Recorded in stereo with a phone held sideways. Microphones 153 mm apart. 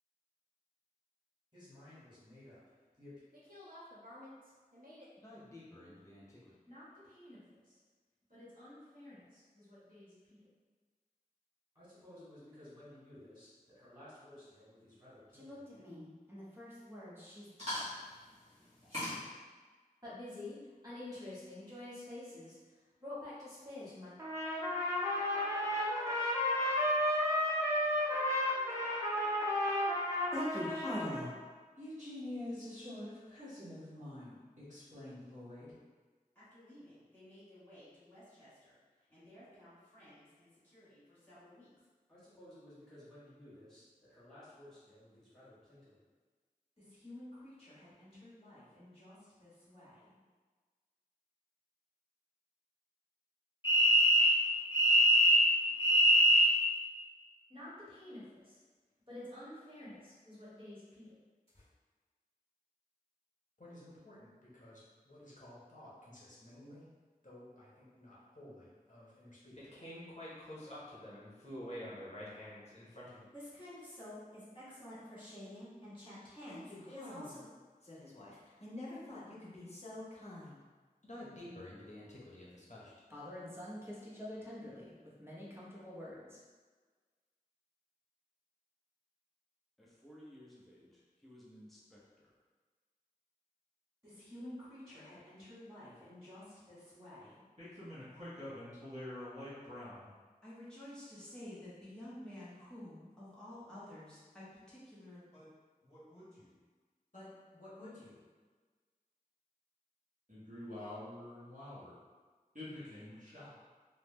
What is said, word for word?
His mind was made up. The They killed off the varmints and made it... Dive deeper into the antiquity. Not the pain of this, but its unfairness was what dazed Peter. I suppose it was because Wendy knew this, that her last words to him were these rather... She looked at me, and the first words she... But busy, uninteresting, joyous faces brought back despair to my... Becky Harley. Eugenia is a sort of cousin of mine, explained Lloyd. After leaving, they made their way to Westchester, and there found friends and security for several weeks. I suppose it was because Wendy knew this, that her last words to him were these rather plaintive. This human creature had entered life in just this way. Not the pain of this, but its unfairness was what dazed Peter. Point is important because what is called thought consists minimally, though I think not wholly, of inner speech. It came quite close up to them and flew away on their right hands in front of them. This kind of soap is excellent for shaving, and chapped hands is also, said his wife. I never thought you could be so kind. Dive deeper into the antiquity of the Scottish. Father and son kissed each other tenderly, with many comfortable words. At forty years of age, he was an inspector. This human creature had entered life in just this way. Bake them in a quick oven until they are a light brown. I rejoice to say that the young man whom, of all others, I particularly... But what would you? But what would you? It grew louder and louder. It became a shout.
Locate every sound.
1.5 s a man speaking: 30° right (ahead or behind), 1.4 m
3.3 s a woman speaking: 70° right (ahead or behind), 0.8 m
5.2 s a man speaking: 20° left (ahead or behind), 0.6 m
6.7 s a woman speaking: 65° right (ahead or behind), 1.8 m
11.8 s a man speaking: 30° right (ahead or behind), 1.4 m
15.3 s a woman speaking: 15° right (ahead or behind), 0.7 m
17.6 s chewing: 45° right (ahead or behind), 1.2 m
20.0 s a woman speaking: 25° right (ahead or behind), 1.3 m
24.2 s a trumpet: 20° right (ahead or behind), 0.5 m
30.3 s a man speaking: 20° left (ahead or behind), 0.6 m
31.8 s a woman speaking: 50° right (ahead or behind), 1.2 m
36.4 s a woman speaking: 15° left (ahead or behind), 1.8 m
42.1 s a man speaking: centre (ahead or behind), 1.5 m
46.8 s a woman speaking: 40° left (ahead or behind), 1.6 m
53.6 s a fire alarm: 30° left (ahead or behind), 1.8 m
57.5 s a woman speaking: 35° right (ahead or behind), 1.2 m
61.5 s tearing paper: 40° left (ahead or behind), 1.5 m
63.6 s a man speaking: 55° left (ahead or behind), 0.9 m
69.6 s a man speaking: 45° left (ahead or behind), 0.9 m
73.3 s a woman speaking: 35° left (ahead or behind), 1.3 m
76.5 s a man speaking: 45° left (ahead or behind), 0.8 m
81.0 s a man speaking: 50° left (ahead or behind), 0.7 m
83.1 s a man speaking: 15° right (ahead or behind), 0.6 m
89.8 s a man speaking: centre (ahead or behind), 0.5 m
94.0 s a woman speaking: 30° right (ahead or behind), 1.4 m
97.6 s a man speaking: 50° right (ahead or behind), 1.3 m
100.4 s a woman speaking: 5° left (ahead or behind), 0.9 m
105.3 s a man speaking: 45° left (ahead or behind), 1.6 m
107.1 s a man speaking: 55° left (ahead or behind), 1.6 m
110.3 s a man speaking: 60° right (ahead or behind), 0.8 m